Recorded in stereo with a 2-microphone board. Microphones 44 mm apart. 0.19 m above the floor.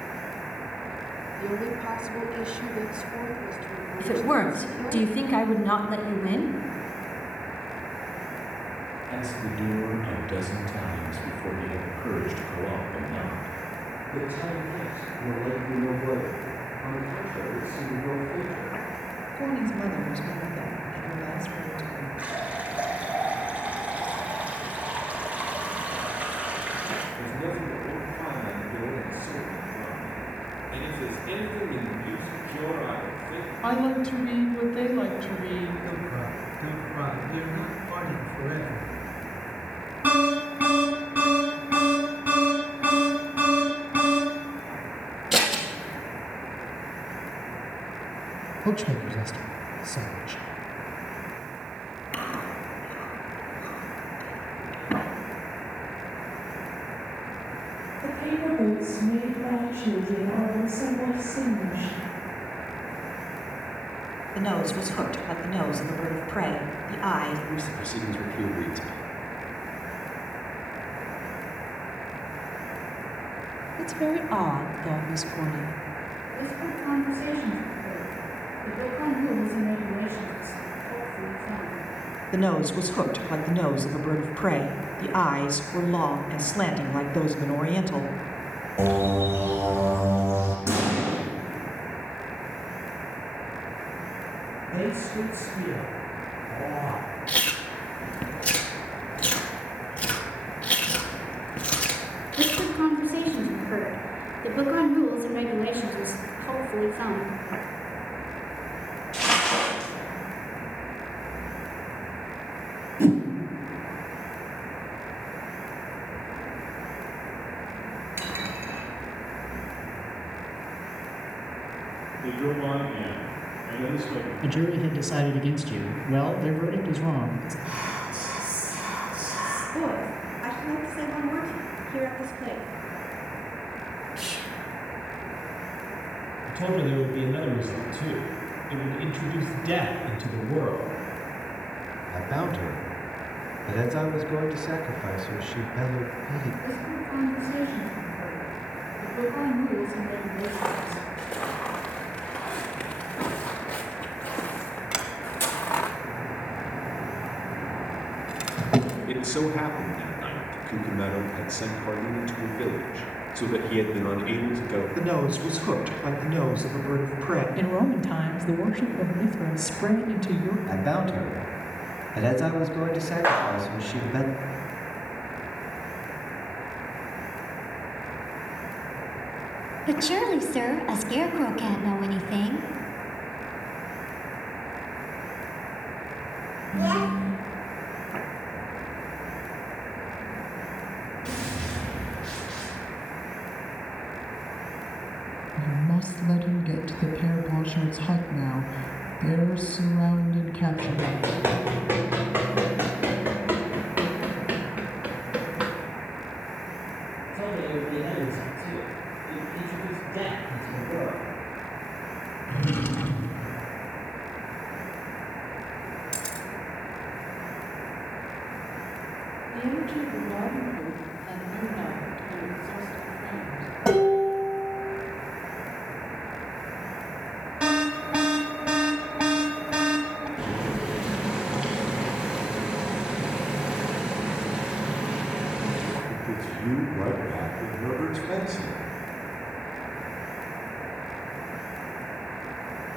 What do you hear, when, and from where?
1.4 s a woman speaking: 30° right (ahead or behind), 1.0 m
4.0 s a woman speaking: 40° left (ahead or behind), 1.3 m
9.1 s a man speaking: centre (ahead or behind), 5.5 m
14.1 s a man speaking: 45° right (ahead or behind), 6 m
19.4 s a woman speaking: 25° left (ahead or behind), 3 m
22.2 s a running tap: 35° right (ahead or behind), 1.8 m
27.2 s a man speaking: 40° right (ahead or behind), 4.5 m
33.6 s a woman speaking: 25° left (ahead or behind), 1.8 m
35.9 s a man speaking: 55° right (ahead or behind), 2 m
40.0 s an alarm: 50° right (ahead or behind), 3 m
45.3 s scissors: 5° right (ahead or behind), 3.5 m
48.6 s a man speaking: 15° left (ahead or behind), 1.1 m
52.1 s chewing: 40° left (ahead or behind), 2.5 m
58.0 s a woman speaking: 60° right (ahead or behind), 4.5 m
64.3 s a man speaking: 30° left (ahead or behind), 1.6 m
67.5 s a man speaking: 30° left (ahead or behind), 2.5 m
73.8 s a woman speaking: 5° right (ahead or behind), 1.0 m
76.4 s a woman speaking: 60° right (ahead or behind), 4.5 m
82.3 s a man speaking: 35° left (ahead or behind), 1.3 m
88.8 s a bird: 75° right (ahead or behind), 2.5 m
90.7 s a pop: 75° right (ahead or behind), 6 m
94.7 s a man speaking: 70° right (ahead or behind), 3.5 m
97.3 s chewing: 35° left (ahead or behind), 1.0 m
102.4 s a woman speaking: 50° right (ahead or behind), 2.0 m
109.1 s crumpling: 5° left (ahead or behind), 5 m
113.0 s a whoosh: 75° right (ahead or behind), 1.9 m
118.2 s dishes clattering: 70° right (ahead or behind), 2.5 m
122.2 s a man speaking: 10° right (ahead or behind), 7 m
124.4 s a man speaking: 5° right (ahead or behind), 1.4 m
127.6 s whispering: 25° right (ahead or behind), 6.5 m
129.7 s a woman speaking: 20° right (ahead or behind), 3.5 m
134.2 s whispering: 5° right (ahead or behind), 2 m
136.5 s a man speaking: 35° right (ahead or behind), 1.9 m
142.1 s a man speaking: 20° right (ahead or behind), 1.0 m
146.6 s a woman speaking: 75° right (ahead or behind), 6.5 m
150.4 s footsteps: 20° left (ahead or behind), 3.5 m; by 155.9 s 70° left (ahead or behind), 1.0 m
154.9 s a sliding door: 25° right (ahead or behind), 1.3 m
159.1 s a man speaking: 25° left (ahead or behind), 1.4 m
164.9 s a man speaking: 35° right (ahead or behind), 2 m
167.6 s a woman speaking: 10° left (ahead or behind), 1.0 m
170.7 s a man speaking: 5° left (ahead or behind), 1.5 m
173.2 s a gunshot: 50° right (ahead or behind), 6 m
179.9 s a woman speaking: 5° left (ahead or behind), 1.0 m
186.7 s a child speaking: 65° right (ahead or behind), 1.3 m
191.2 s a gunshot: 20° left (ahead or behind), 6 m
195.6 s a woman speaking: 35° left (ahead or behind), 1.2 m
200.8 s running footsteps: 60° right (ahead or behind), 4.5 m; by 205.7 s 25° right (ahead or behind), 2 m
207.3 s a man speaking: 65° right (ahead or behind), 3.5 m
212.5 s a drawer: 55° left (ahead or behind), 0.7 m
216.1 s a camera shutter: 20° left (ahead or behind), 1.7 m
219.5 s a woman speaking: 5° left (ahead or behind), 7 m
223.8 s dishes clattering: 15° left (ahead or behind), 6.5 m
227.6 s an alarm: 30° right (ahead or behind), 1.6 m
230.4 s boiling: 15° right (ahead or behind), 2.5 m
236.1 s a man speaking: 5° right (ahead or behind), 1.9 m